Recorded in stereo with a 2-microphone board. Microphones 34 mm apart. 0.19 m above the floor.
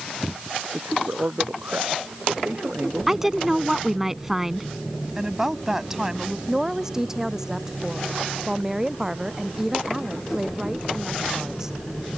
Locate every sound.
0.7 s a man speaking: 70° right (ahead or behind)
3.1 s a woman speaking: 10° right (ahead or behind)
5.2 s a woman speaking: 15° right (ahead or behind)
6.5 s a woman speaking: 15° right (ahead or behind)